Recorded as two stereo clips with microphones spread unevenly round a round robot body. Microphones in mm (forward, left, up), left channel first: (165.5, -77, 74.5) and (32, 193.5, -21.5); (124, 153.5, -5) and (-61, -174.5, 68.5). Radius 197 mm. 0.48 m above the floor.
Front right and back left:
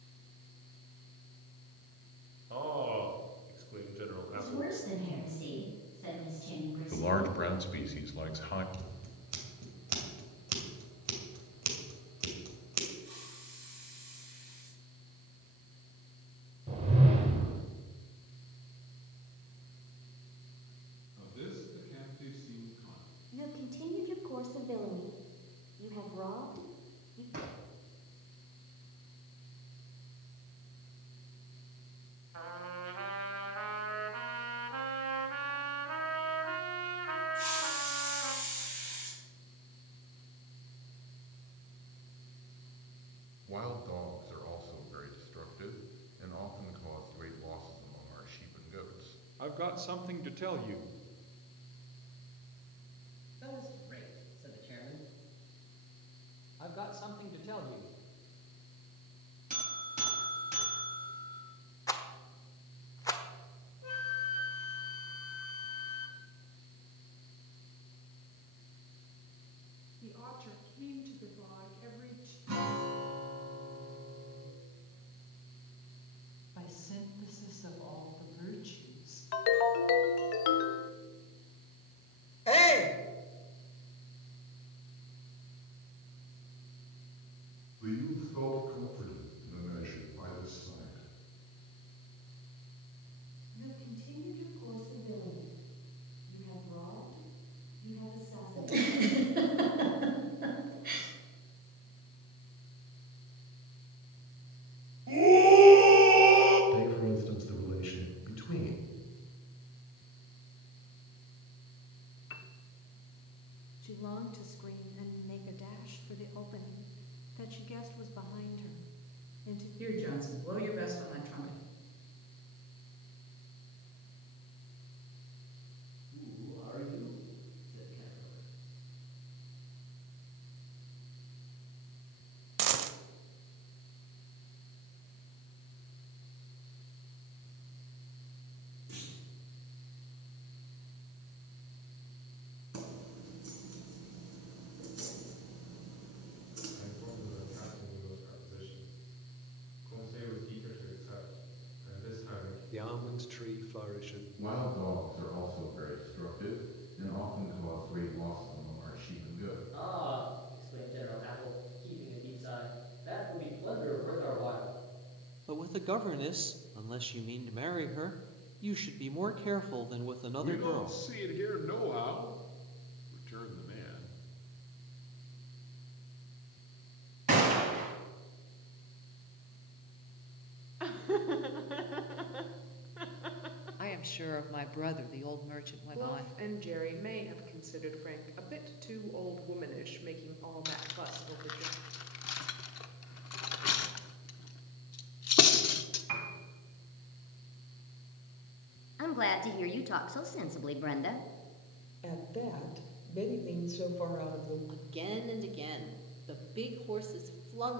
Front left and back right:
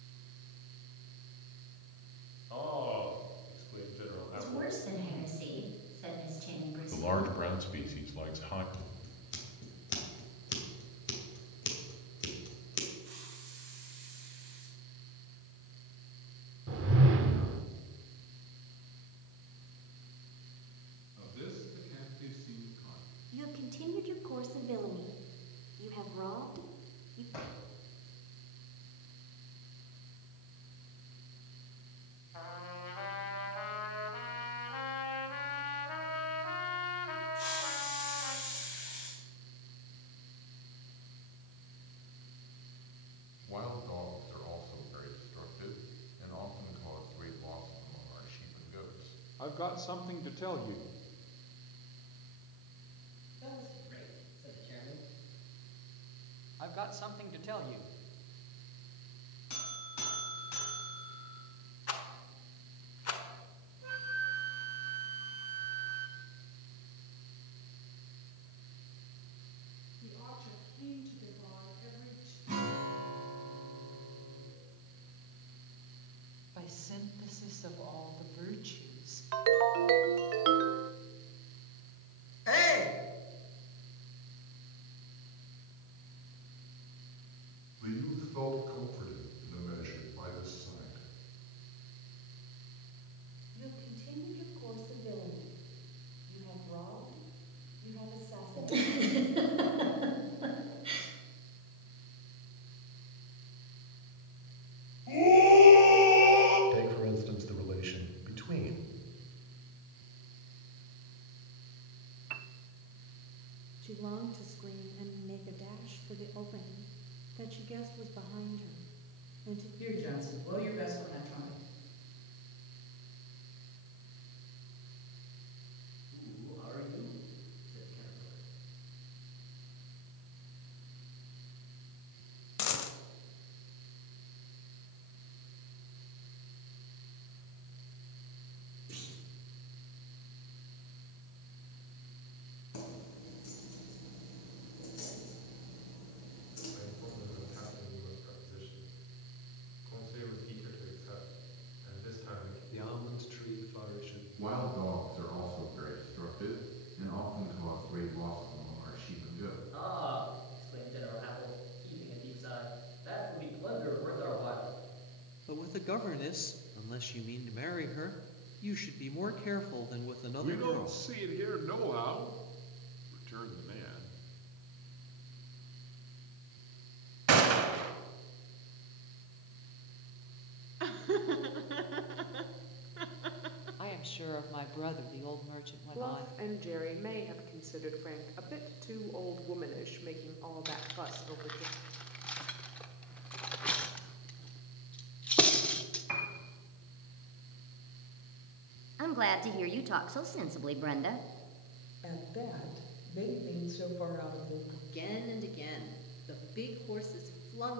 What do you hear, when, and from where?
2.5 s a man speaking: 65° left, 3 m
4.3 s a woman speaking: 150° right, 5.5 m
6.9 s a man speaking: 5° right, 1.9 m
8.7 s scissors: 115° left, 2 m
13.0 s a hiss: 175° left, 6 m
16.7 s a whoosh: straight behind, 0.8 m
21.2 s a man speaking: 175° right, 5.5 m
23.3 s a woman speaking: 175° right, 1.3 m
27.3 s a drawer: 55° left, 7 m
32.3 s a trumpet: 85° left, 1.8 m
37.4 s a hiss: 55° left, 5.5 m
43.5 s a man speaking: 75° left, 2.0 m
49.4 s a man speaking: 125° left, 0.9 m
53.4 s a man speaking: 45° left, 7.5 m
56.6 s a man speaking: 150° right, 1.3 m
59.5 s a buzzer: 55° left, 5 m
61.9 s a rattle: 25° left, 1.3 m
63.8 s a flute: 80° right, 1.4 m
70.0 s a woman speaking: 35° left, 6 m
72.5 s a guitar: 170° left, 3 m
76.5 s a woman speaking: 125° right, 1.7 m
79.3 s a ringtone: 75° right, 0.7 m
82.5 s a shout: 15° left, 2 m
87.8 s a man speaking: 155° right, 5.5 m
93.5 s a woman speaking: 120° right, 2.5 m
98.6 s a giggle: 160° left, 2.5 m
105.1 s a scream: 85° left, 3 m
106.7 s a man speaking: 120° right, 2.5 m
112.3 s a piano: 125° right, 0.8 m
113.8 s a woman speaking: 40° right, 1.1 m
119.8 s a woman speaking: 35° left, 7 m
126.1 s a man speaking: 175° right, 5 m
132.6 s a dropped coin: 110° left, 0.8 m
138.9 s a clunk: 175° left, 6.5 m
142.7 s keys jangling: 80° left, 3.5 m
146.8 s a man speaking: 155° right, 5.5 m
152.7 s a man speaking: 40° left, 2.5 m
154.4 s a man speaking: 175° left, 6 m
159.7 s a man speaking: 175° right, 6 m
165.5 s a man speaking: 90° left, 0.9 m
170.4 s a man speaking: 115° right, 1.0 m
177.3 s a gunshot: 175° right, 1.3 m
180.8 s laughter: straight behind, 0.9 m
183.8 s a woman speaking: 10° left, 0.8 m
185.9 s a woman speaking: 150° left, 1.3 m
190.7 s cutlery clinking: 20° right, 0.9 m
196.1 s a piano: 150° left, 2 m
199.0 s a woman speaking: 100° right, 0.8 m
202.0 s a woman speaking: 10° left, 2.5 m
204.7 s a woman speaking: 90° left, 1.5 m